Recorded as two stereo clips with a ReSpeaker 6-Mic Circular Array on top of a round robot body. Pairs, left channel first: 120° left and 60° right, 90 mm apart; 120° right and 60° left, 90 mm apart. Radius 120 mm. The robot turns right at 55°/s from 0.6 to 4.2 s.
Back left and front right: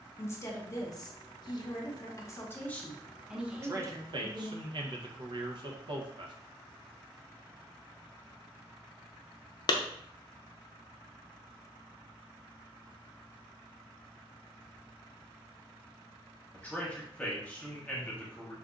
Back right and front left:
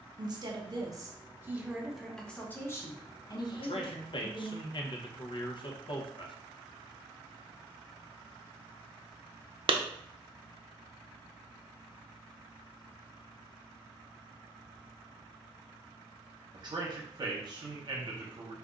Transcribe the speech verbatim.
Instead of this, he heard of her exaltation, and he The hated tragic her for fate being. soon ended the careers of both men. A tragic fate soon ended the career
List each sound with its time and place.
0.2 s a woman speaking: 70° left, 0.8 m; by 4.5 s 90° right, 0.8 m
3.5 s a man speaking: 125° right, 0.7 m; by 6.3 s 90° right, 0.7 m
9.7 s a clap: 85° left, 0.5 m
16.5 s a man speaking: 50° left, 0.9 m